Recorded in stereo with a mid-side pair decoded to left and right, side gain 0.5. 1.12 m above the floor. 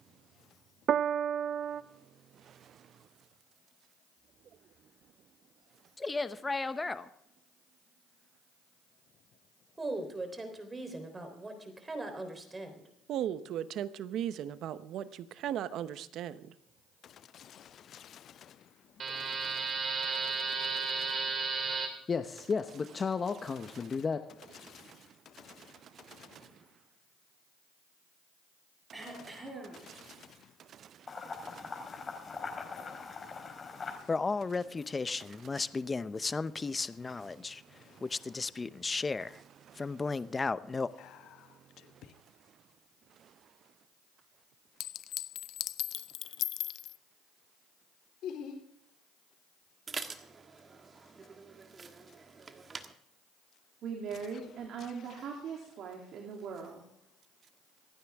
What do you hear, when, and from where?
0.9 s a piano: 55° right, 0.6 m
6.0 s a woman speaking: 15° left, 0.8 m
9.8 s a woman speaking: 25° right, 3.5 m
13.1 s a woman speaking: 65° right, 0.9 m
19.0 s a buzzer: 45° right, 3.5 m
22.1 s a man speaking: 30° left, 0.9 m
28.9 s throat clearing: 20° right, 7 m
31.1 s boiling: 30° left, 4.5 m
34.1 s a man speaking: 20° left, 0.7 m
41.0 s whispering: 65° left, 1.3 m
44.8 s a clink: 70° left, 0.6 m
48.2 s laughter: 65° left, 4 m
49.9 s dishes clattering: 35° right, 1.4 m
53.8 s a woman speaking: 60° right, 3 m